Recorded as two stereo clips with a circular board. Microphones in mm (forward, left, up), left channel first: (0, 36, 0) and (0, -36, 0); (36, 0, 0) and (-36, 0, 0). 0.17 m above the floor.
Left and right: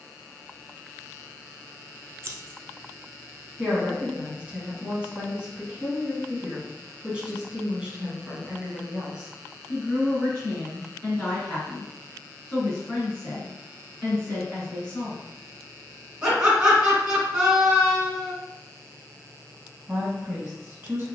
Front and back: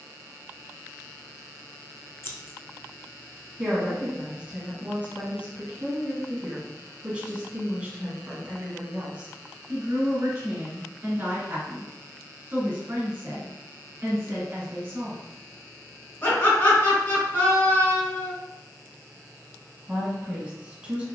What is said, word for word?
He recognized him at once by his peculiar figure, which distinguished him from everybody else. He grew a rich man and died happy, so his friends said, and said as they saw. Five priests, two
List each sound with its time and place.
2.2 s scissors: 45° right, 0.5 m
3.6 s a woman speaking: 135° right, 1.3 m
9.7 s a woman speaking: 155° left, 1.7 m
16.2 s laughter: 20° right, 1.5 m
19.9 s a woman speaking: 130° right, 1.1 m